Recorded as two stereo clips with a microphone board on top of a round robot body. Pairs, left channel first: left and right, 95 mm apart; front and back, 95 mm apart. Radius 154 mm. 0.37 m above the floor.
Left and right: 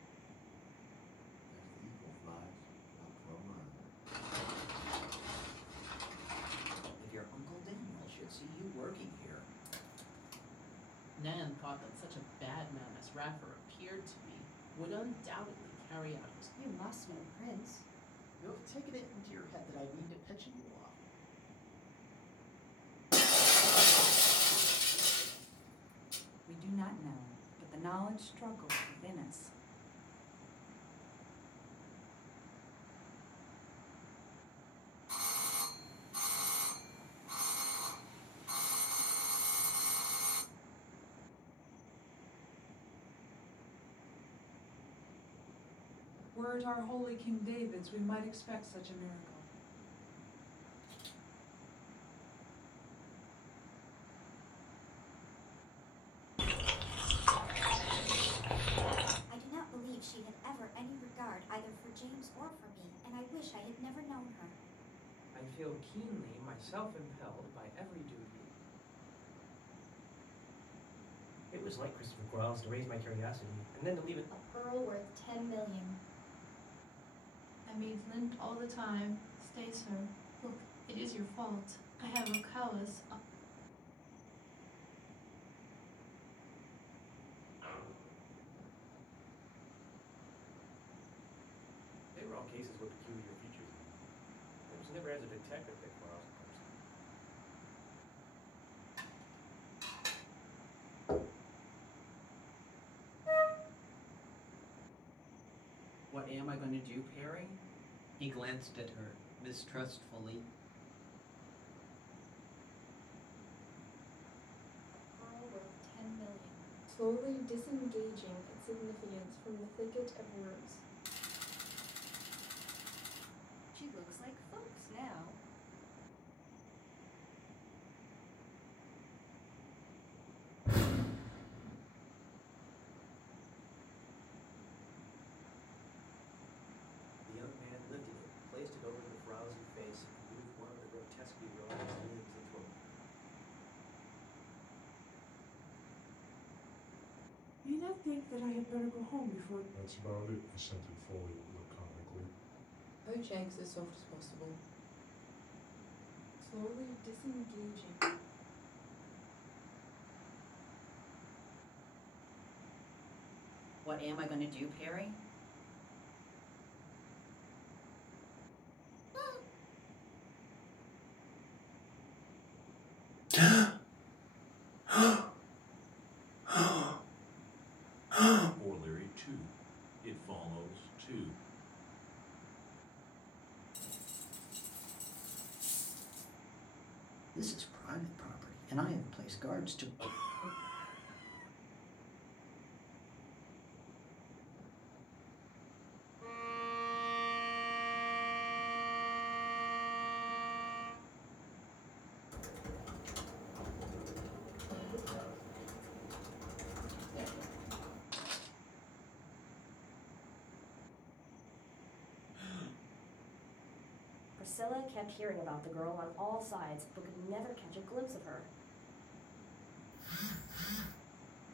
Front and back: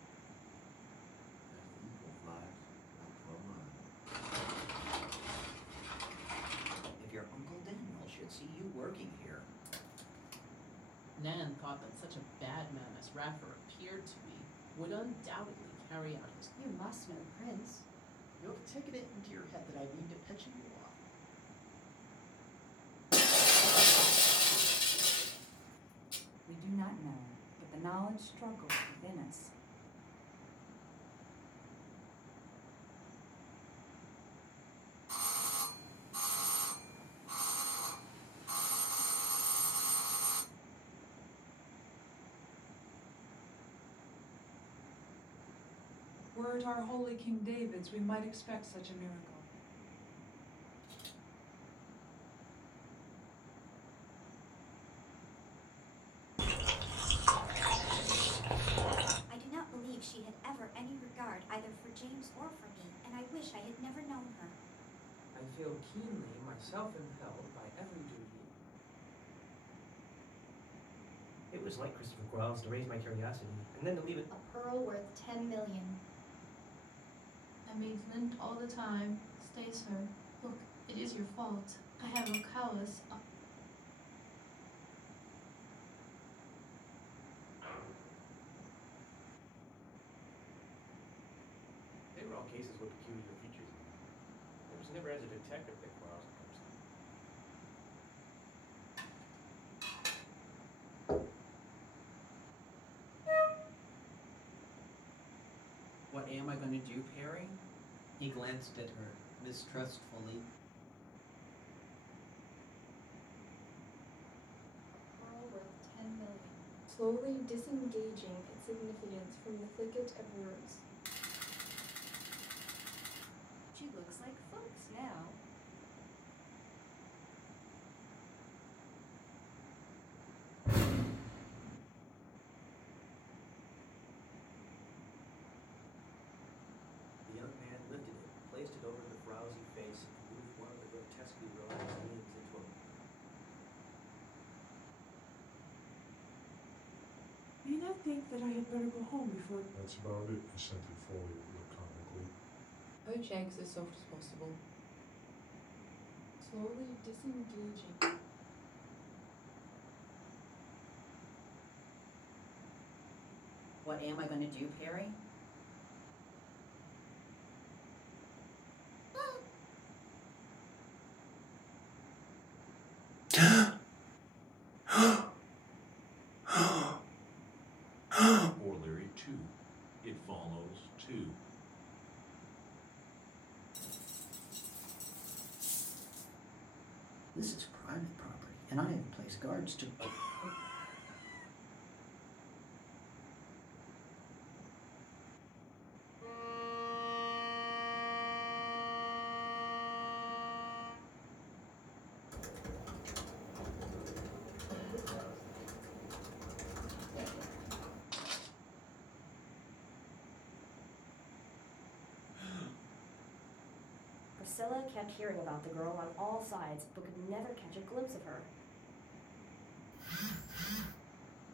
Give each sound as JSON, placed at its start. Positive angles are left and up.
{"t": 1.5, "sound": "a man speaking", "azimuth_deg": 105, "distance_m": 2.0}
{"t": 4.1, "sound": "crumpling", "azimuth_deg": 60, "distance_m": 1.6}
{"t": 7.0, "sound": "a man speaking", "azimuth_deg": 95, "distance_m": 1.0}
{"t": 9.7, "sound": "a crack", "azimuth_deg": 65, "distance_m": 1.9}
{"t": 11.2, "sound": "a woman speaking", "azimuth_deg": 155, "distance_m": 1.7}
{"t": 16.6, "sound": "a woman speaking", "azimuth_deg": 50, "distance_m": 1.3}
{"t": 18.4, "sound": "a man speaking", "azimuth_deg": 105, "distance_m": 0.8}
{"t": 23.1, "sound": "breaking glass", "azimuth_deg": 40, "distance_m": 0.7}
{"t": 26.5, "sound": "a woman speaking", "azimuth_deg": -175, "distance_m": 0.9}
{"t": 28.7, "sound": "a clap", "azimuth_deg": 75, "distance_m": 1.2}
{"t": 35.1, "sound": "a doorbell", "azimuth_deg": -155, "distance_m": 1.6}
{"t": 46.4, "sound": "a woman speaking", "azimuth_deg": 75, "distance_m": 1.7}
{"t": 50.8, "sound": "a camera shutter", "azimuth_deg": 125, "distance_m": 1.4}
{"t": 56.4, "sound": "chewing", "azimuth_deg": 160, "distance_m": 0.7}
{"t": 59.3, "sound": "a woman speaking", "azimuth_deg": 80, "distance_m": 1.0}
{"t": 65.3, "sound": "a man speaking", "azimuth_deg": -170, "distance_m": 1.3}
{"t": 71.5, "sound": "a man speaking", "azimuth_deg": 130, "distance_m": 2.0}
{"t": 74.3, "sound": "a woman speaking", "azimuth_deg": 90, "distance_m": 1.2}
{"t": 77.7, "sound": "a woman speaking", "azimuth_deg": -150, "distance_m": 1.3}
{"t": 82.2, "sound": "a clink", "azimuth_deg": -55, "distance_m": 0.9}
{"t": 87.6, "sound": "a clunk", "azimuth_deg": -135, "distance_m": 0.6}
{"t": 92.2, "sound": "a man speaking", "azimuth_deg": -55, "distance_m": 1.1}
{"t": 99.0, "sound": "dishes clattering", "azimuth_deg": -135, "distance_m": 0.7}
{"t": 101.1, "sound": "knocking", "azimuth_deg": 45, "distance_m": 0.9}
{"t": 103.3, "sound": "a flute", "azimuth_deg": 30, "distance_m": 0.6}
{"t": 106.1, "sound": "a woman speaking", "azimuth_deg": 45, "distance_m": 1.4}
{"t": 108.2, "sound": "a man speaking", "azimuth_deg": -10, "distance_m": 0.9}
{"t": 114.9, "sound": "a woman speaking", "azimuth_deg": 170, "distance_m": 1.2}
{"t": 116.9, "sound": "a woman speaking", "azimuth_deg": 110, "distance_m": 1.7}
{"t": 121.0, "sound": "a camera shutter", "azimuth_deg": 75, "distance_m": 0.8}
{"t": 123.7, "sound": "a woman speaking", "azimuth_deg": -145, "distance_m": 0.8}
{"t": 130.7, "sound": "an explosion", "azimuth_deg": 120, "distance_m": 2.0}
{"t": 137.3, "sound": "a man speaking", "azimuth_deg": -120, "distance_m": 0.9}
{"t": 141.7, "sound": "a gunshot", "azimuth_deg": 50, "distance_m": 0.6}
{"t": 147.6, "sound": "a woman speaking", "azimuth_deg": 50, "distance_m": 1.5}
{"t": 149.7, "sound": "a man speaking", "azimuth_deg": 125, "distance_m": 1.6}
{"t": 153.1, "sound": "a woman speaking", "azimuth_deg": 105, "distance_m": 1.8}
{"t": 156.4, "sound": "a woman speaking", "azimuth_deg": 155, "distance_m": 1.6}
{"t": 158.0, "sound": "a thud", "azimuth_deg": -155, "distance_m": 1.0}
{"t": 163.8, "sound": "a woman speaking", "azimuth_deg": -15, "distance_m": 0.9}
{"t": 169.1, "sound": "a squeak", "azimuth_deg": 90, "distance_m": 1.5}
{"t": 173.3, "sound": "a gasp", "azimuth_deg": 95, "distance_m": 0.9}
{"t": 178.6, "sound": "a man speaking", "azimuth_deg": -120, "distance_m": 1.0}
{"t": 183.7, "sound": "a dropped coin", "azimuth_deg": 60, "distance_m": 0.7}
{"t": 187.3, "sound": "a man speaking", "azimuth_deg": -170, "distance_m": 0.8}
{"t": 190.0, "sound": "a cough", "azimuth_deg": 120, "distance_m": 1.9}
{"t": 196.2, "sound": "a violin", "azimuth_deg": 5, "distance_m": 0.9}
{"t": 202.3, "sound": "typing on a keyboard", "azimuth_deg": 125, "distance_m": 1.3}
{"t": 208.1, "sound": "crushing", "azimuth_deg": -120, "distance_m": 1.3}
{"t": 212.3, "sound": "a gasp", "azimuth_deg": 60, "distance_m": 0.7}
{"t": 214.4, "sound": "a woman speaking", "azimuth_deg": -130, "distance_m": 0.9}
{"t": 219.9, "sound": "a phone buzzing", "azimuth_deg": 100, "distance_m": 1.9}